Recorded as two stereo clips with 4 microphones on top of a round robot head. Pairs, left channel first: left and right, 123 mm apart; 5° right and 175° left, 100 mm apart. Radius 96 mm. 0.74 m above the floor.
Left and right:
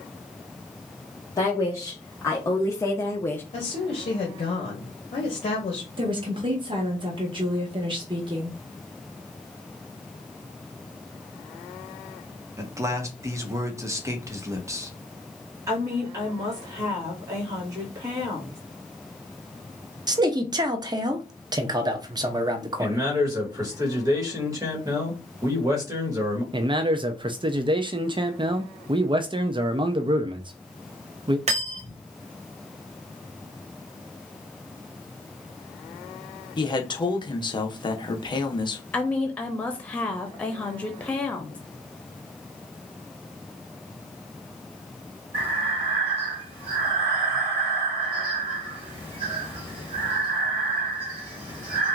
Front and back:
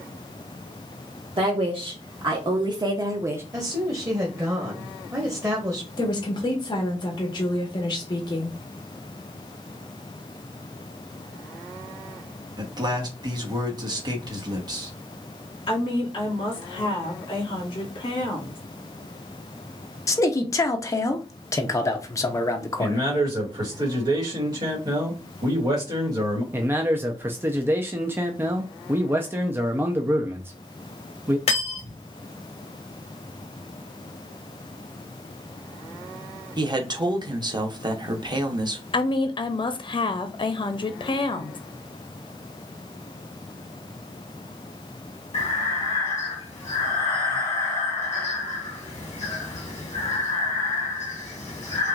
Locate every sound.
1.4 s a woman speaking: 155° left, 1.6 m; by 3.4 s 140° left, 0.7 m
3.5 s a woman speaking: 120° left, 1.2 m
6.0 s a woman speaking: 45° right, 1.4 m
12.6 s a man speaking: 150° right, 1.2 m
15.7 s a woman speaking: 30° right, 2 m
20.1 s a man speaking: 50° right, 0.8 m
22.8 s a man speaking: 150° right, 1.5 m
26.5 s a man speaking: 125° right, 0.5 m
31.5 s cutlery clinking: 45° right, 1.3 m
36.6 s a man speaking: 135° left, 1.0 m
38.9 s a woman speaking: 15° left, 0.7 m
45.3 s breathing: 35° right, 2 m